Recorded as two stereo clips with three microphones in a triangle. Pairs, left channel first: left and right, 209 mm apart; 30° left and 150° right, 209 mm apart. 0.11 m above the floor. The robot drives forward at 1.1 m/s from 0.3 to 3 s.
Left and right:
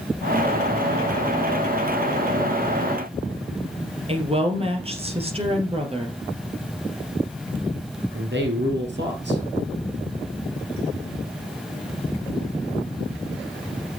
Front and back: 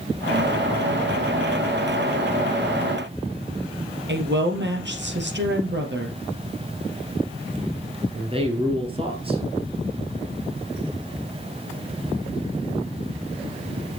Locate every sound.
4.1 s a woman speaking: 150° right, 3 m
8.2 s a man speaking: 90° right, 2 m